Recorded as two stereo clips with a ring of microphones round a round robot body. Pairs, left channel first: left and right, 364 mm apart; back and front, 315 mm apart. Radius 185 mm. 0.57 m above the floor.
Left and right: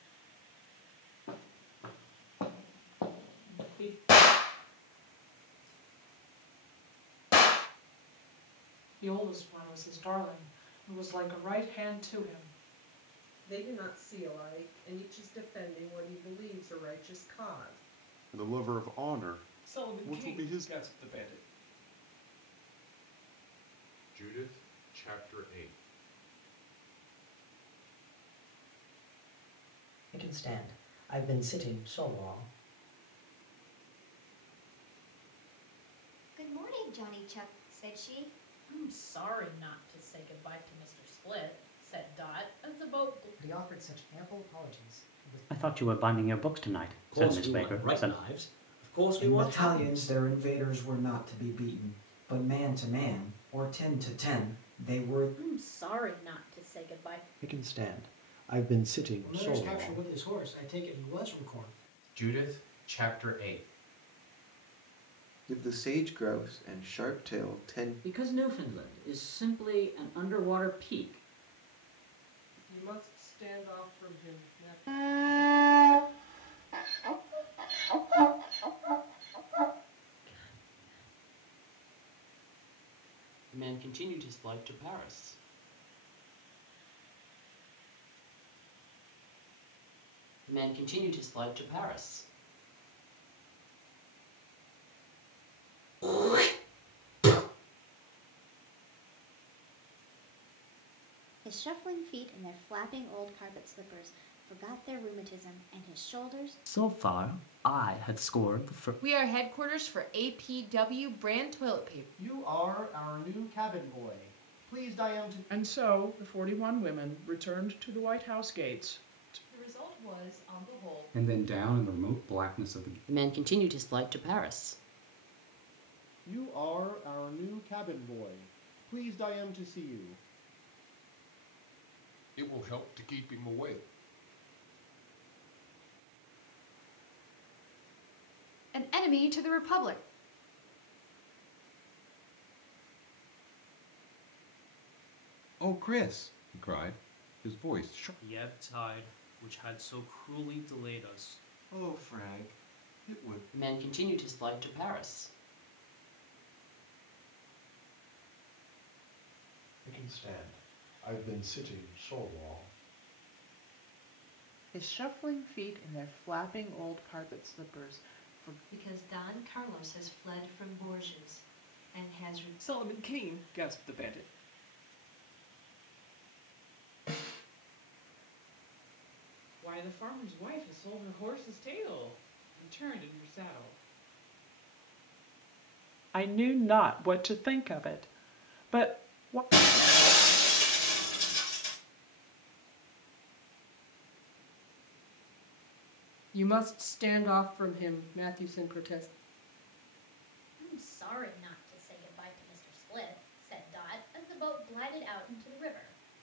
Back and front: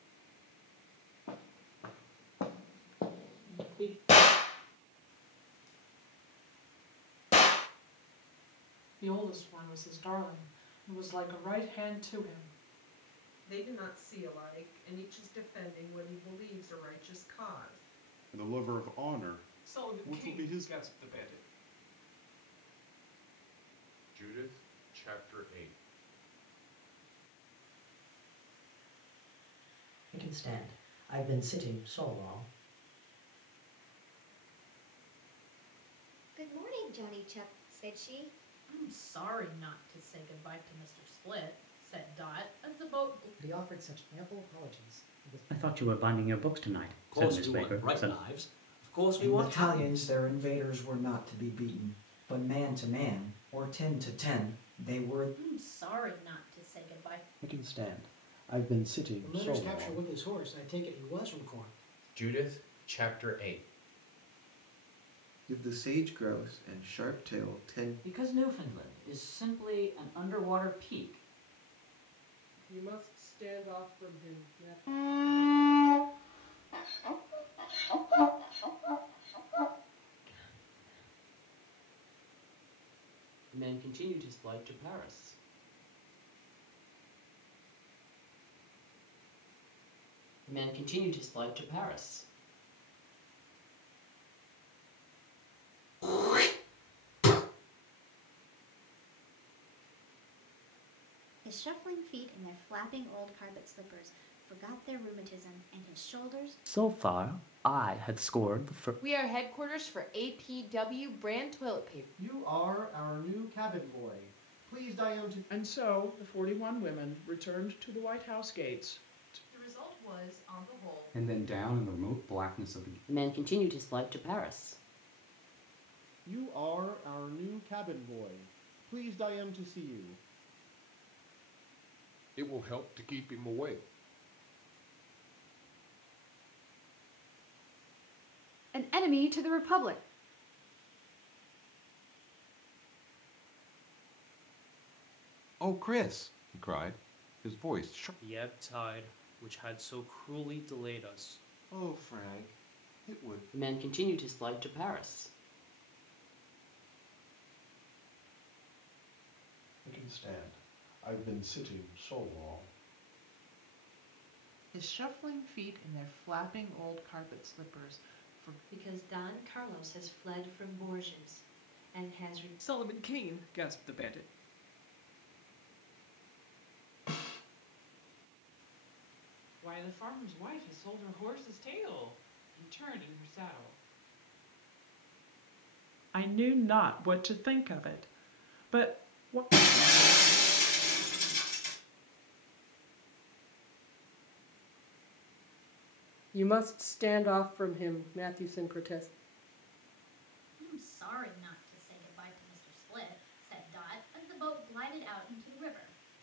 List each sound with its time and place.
1.3 s footsteps: 145° left, 2.5 m; by 4.0 s 55° left, 0.8 m
4.1 s a gunshot: 110° left, 1.1 m
9.0 s a woman speaking: 105° left, 4 m
13.5 s a woman speaking: 170° left, 3 m
18.3 s a man speaking: 20° right, 0.8 m
19.7 s a man speaking: 160° left, 2.5 m
24.1 s a man speaking: 30° left, 2 m
30.1 s a man speaking: 40° left, 2.5 m
36.4 s a woman speaking: 65° left, 2 m
38.7 s a woman speaking: 35° left, 2 m
43.4 s a man speaking: 55° left, 1.5 m
45.5 s a man speaking: 5° left, 0.9 m
47.1 s a man speaking: 150° left, 1.6 m
49.2 s a man speaking: 115° left, 2.5 m
55.4 s a woman speaking: 5° left, 1.5 m
57.4 s a man speaking: 55° right, 0.7 m
59.2 s a man speaking: 110° left, 2.5 m
62.2 s a man speaking: 115° left, 2 m
65.5 s a man speaking: straight ahead, 1.3 m
68.0 s a man speaking: 40° right, 1.6 m
72.7 s a woman speaking: 60° left, 1.8 m
74.9 s a shout: 130° right, 0.7 m
80.0 s whispering: 160° left, 1.4 m
83.5 s a woman speaking: 25° right, 1.5 m
90.5 s a woman speaking: 115° left, 3.5 m
96.0 s throat clearing: 170° left, 2.5 m
101.5 s a woman speaking: 20° right, 1.0 m
106.7 s a man speaking: 85° left, 0.7 m
109.0 s a woman speaking: 90° right, 0.8 m
112.2 s a man speaking: 50° left, 3.5 m
115.5 s a woman speaking: 135° right, 0.8 m
119.5 s a woman speaking: 165° left, 2.5 m
121.1 s a man speaking: 90° right, 1.2 m
123.1 s a woman speaking: 100° right, 0.6 m
126.3 s a man speaking: 40° left, 0.6 m
132.4 s a man speaking: 85° left, 1.0 m
138.7 s a woman speaking: 85° left, 1.0 m
145.6 s a man speaking: 90° left, 0.6 m
148.2 s a man speaking: 90° left, 0.8 m
151.7 s a man speaking: 110° left, 1.4 m
153.5 s a woman speaking: 95° left, 1.4 m
159.8 s a man speaking: 110° left, 4 m
164.7 s a woman speaking: 5° left, 1.0 m
168.7 s a woman speaking: 50° left, 2.5 m
172.6 s a man speaking: 150° left, 0.8 m
177.1 s a snare drum: 155° left, 2.5 m
179.6 s a woman speaking: 150° left, 2 m
186.1 s a woman speaking: straight ahead, 0.7 m
189.5 s breaking glass: 115° left, 3.5 m
196.3 s a woman speaking: 100° left, 1.0 m
200.6 s a woman speaking: 25° left, 2 m